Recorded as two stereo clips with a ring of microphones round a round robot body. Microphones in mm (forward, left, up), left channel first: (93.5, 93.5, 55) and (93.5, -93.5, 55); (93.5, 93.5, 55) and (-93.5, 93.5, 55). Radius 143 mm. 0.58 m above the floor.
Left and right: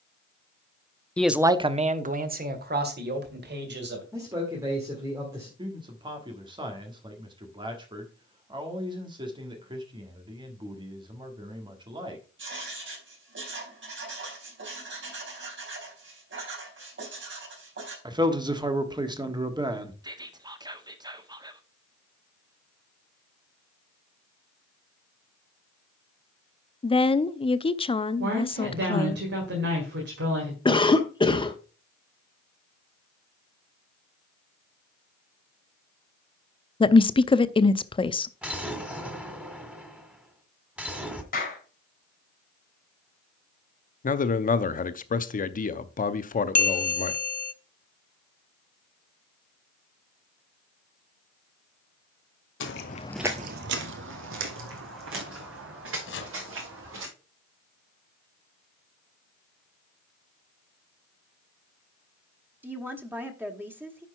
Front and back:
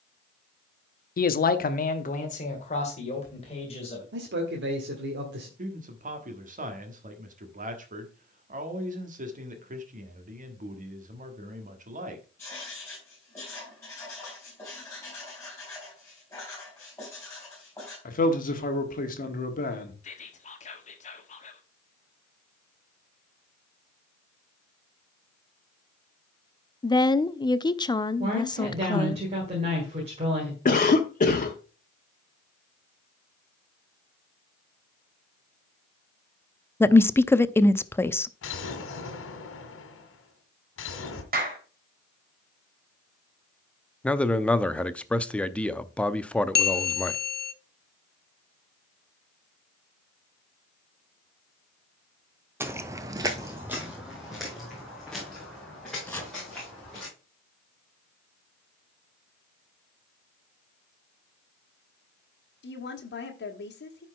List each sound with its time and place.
1.2 s a man speaking: 10° left, 0.7 m; by 4.0 s 65° right, 3 m
4.1 s a man speaking: 165° right, 1.6 m
5.6 s a man speaking: 150° right, 1.5 m
12.4 s writing: 80° right, 4.5 m
18.1 s a man speaking: 30° right, 1.5 m
20.0 s whispering: 30° right, 1.5 m
26.8 s a woman speaking: 50° left, 0.7 m
28.2 s a woman speaking: 115° right, 2.0 m
30.6 s a cough: 30° left, 1.1 m
36.8 s a woman speaking: 65° left, 0.6 m
38.4 s an explosion: 5° right, 1.5 m
41.3 s a clap: 140° left, 3 m
44.0 s a man speaking: 80° left, 0.8 m
46.5 s a bell: 40° left, 0.6 m
52.6 s footsteps: 105° left, 1.0 m; by 57.1 s 85° right, 5.5 m
56.1 s chopping: 85° left, 2.5 m
62.6 s a woman speaking: 10° right, 1.5 m